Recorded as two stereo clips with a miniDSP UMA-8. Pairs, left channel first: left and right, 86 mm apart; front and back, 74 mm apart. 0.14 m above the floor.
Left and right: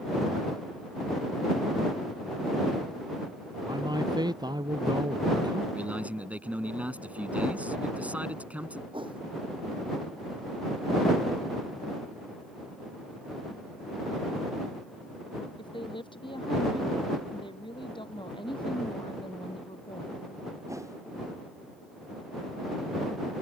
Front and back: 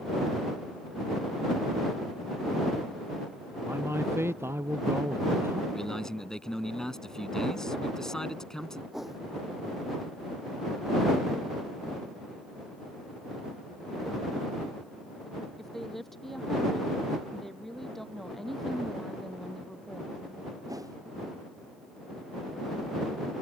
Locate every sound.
3.6 s a man speaking: 125° right
5.7 s a man speaking: 65° right
8.9 s a whoosh: 95° right
15.6 s a woman speaking: 85° left
20.7 s a whoosh: 140° right